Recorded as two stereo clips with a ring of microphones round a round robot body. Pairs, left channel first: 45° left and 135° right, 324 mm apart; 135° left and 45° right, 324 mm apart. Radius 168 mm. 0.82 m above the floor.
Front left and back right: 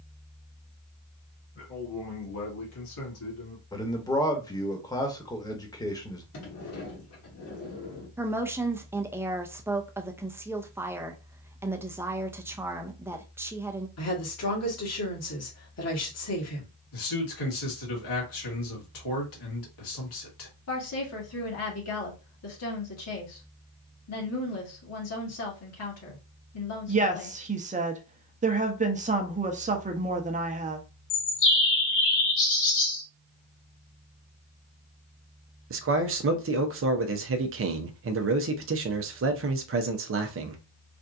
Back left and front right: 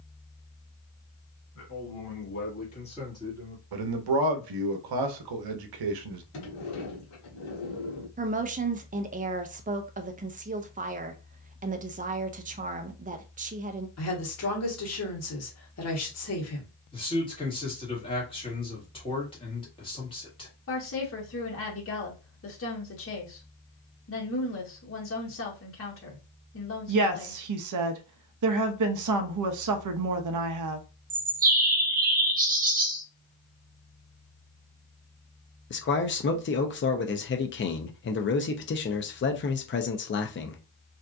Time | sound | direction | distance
1.6 | a man speaking | 100° left | 1.9 m
3.7 | a man speaking | 35° right | 0.8 m
6.3 | a sliding door | 95° left | 1.2 m
8.2 | a woman speaking | 60° right | 0.5 m
14.0 | a woman speaking | 90° left | 1.5 m
16.9 | a man speaking | 60° left | 1.8 m
20.7 | a woman speaking | 85° left | 1.7 m
26.9 | a woman speaking | 70° right | 0.7 m
31.1 | a bird | 20° left | 0.8 m
35.7 | a man speaking | 175° right | 0.7 m